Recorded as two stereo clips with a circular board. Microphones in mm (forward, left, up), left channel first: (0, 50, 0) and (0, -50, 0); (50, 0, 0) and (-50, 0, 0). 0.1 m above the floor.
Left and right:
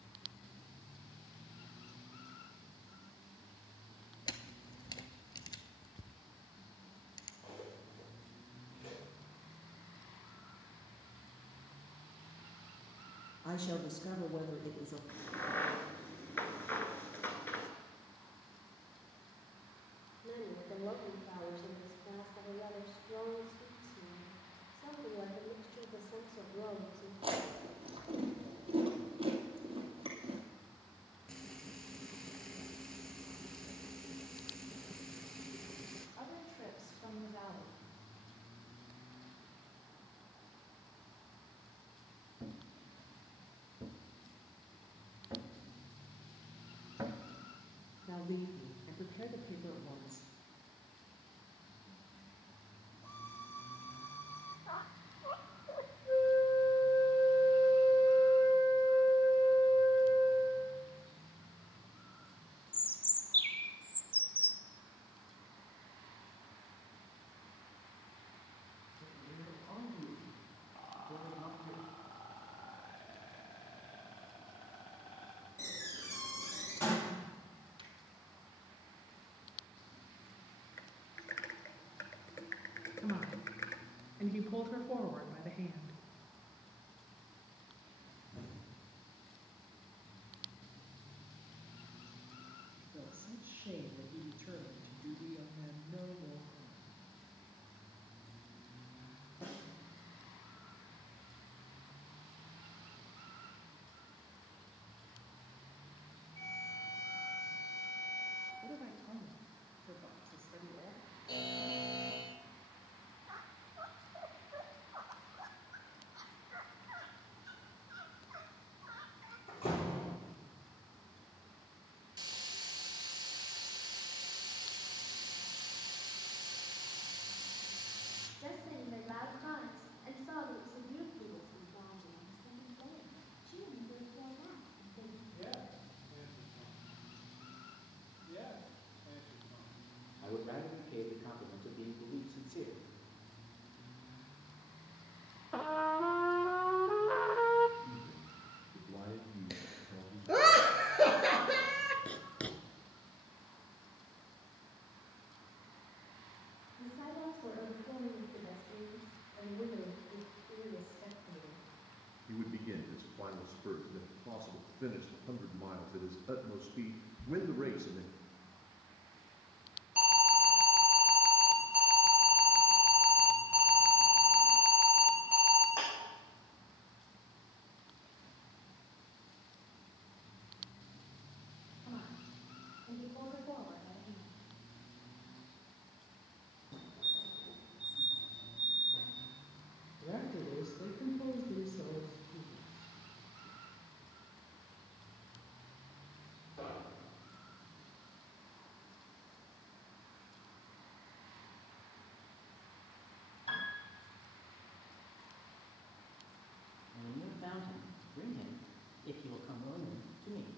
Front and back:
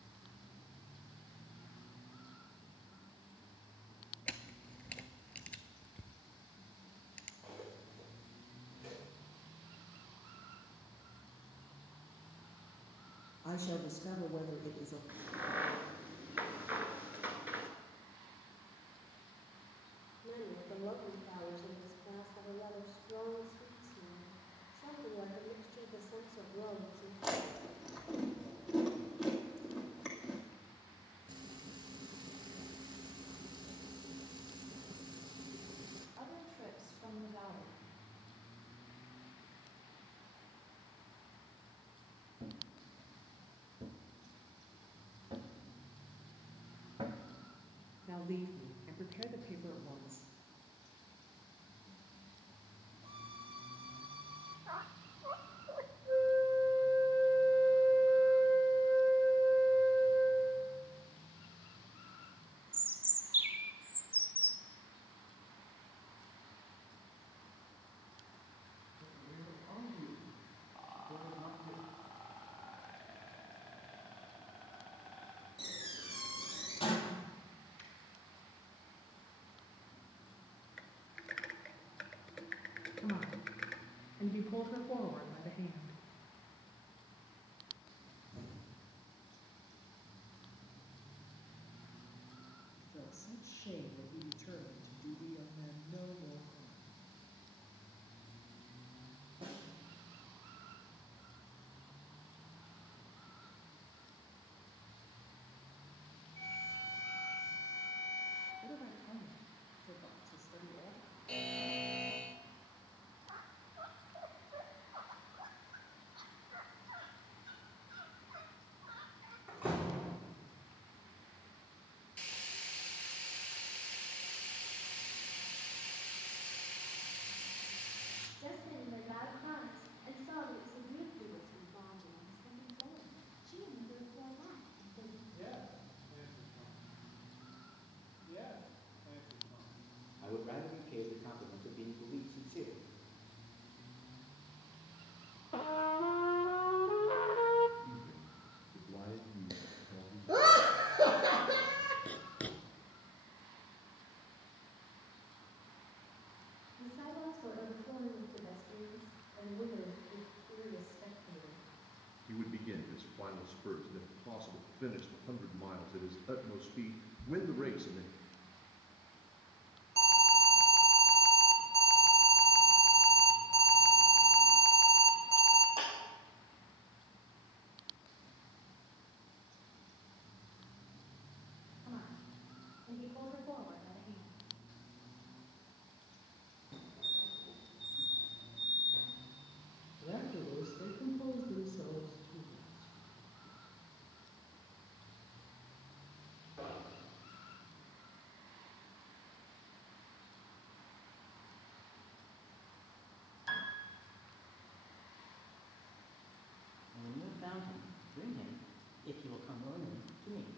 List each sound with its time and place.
4.3 s a camera shutter: 70° left, 0.7 m
7.4 s cutlery clinking: 115° left, 4.5 m
13.4 s a woman speaking: 55° left, 2.5 m
15.1 s a crack: 135° left, 1.3 m
20.2 s a woman speaking: 50° left, 3.5 m
27.2 s chewing: 90° right, 2.5 m
31.3 s frying: 170° left, 1.1 m
36.2 s a woman speaking: 140° left, 4.5 m
42.4 s a thud: 150° right, 1.8 m
48.1 s a woman speaking: 125° left, 1.6 m
53.0 s a violin: 155° left, 0.8 m
54.7 s a squeak: 125° left, 0.8 m
56.0 s a flute: 170° left, 4.5 m
62.7 s a bird: 135° left, 0.6 m
69.0 s a man speaking: 155° left, 5 m
70.8 s a rattle: 95° left, 4.5 m
75.6 s a door slam: 25° left, 2 m
77.8 s a finger snap: 75° right, 2 m
80.8 s typing on a keyboard: 80° left, 0.9 m
83.0 s a woman speaking: straight ahead, 1.6 m
88.3 s an explosion: 160° left, 4 m
92.8 s a woman speaking: 35° right, 1.9 m
99.4 s a snare drum: 160° left, 6 m
106.4 s a violin: 45° left, 1.0 m
108.6 s a woman speaking: 35° right, 1.8 m
111.3 s a buzzer: 75° left, 1.0 m
113.3 s a squeak: 145° right, 1.0 m
119.5 s a door slam: 105° left, 4.5 m
122.2 s frying: 70° right, 1.4 m
128.4 s a woman speaking: 175° right, 4.5 m
131.2 s a woman speaking: 90° left, 4 m
135.3 s a man speaking: 125° left, 4 m
138.3 s a man speaking: 65° left, 3.5 m
140.2 s a man speaking: 75° left, 3.5 m
145.5 s a trumpet: 5° left, 0.5 m
147.8 s a man speaking: 10° right, 1.5 m
149.5 s laughter: 175° right, 1.4 m
152.1 s writing: 40° left, 0.7 m
156.8 s a woman speaking: 125° left, 7 m
162.3 s a man speaking: 120° right, 1.4 m
167.2 s a thud: 140° left, 0.6 m
170.0 s an alarm: 25° right, 0.9 m
175.8 s a clap: 155° left, 5.5 m
181.8 s a woman speaking: 120° left, 5 m
186.7 s a fire alarm: 115° left, 4 m
190.0 s a woman speaking: 40° left, 3 m
196.6 s knocking: 120° left, 4 m
203.5 s a piano: 90° left, 4 m
206.9 s a man speaking: 100° left, 3 m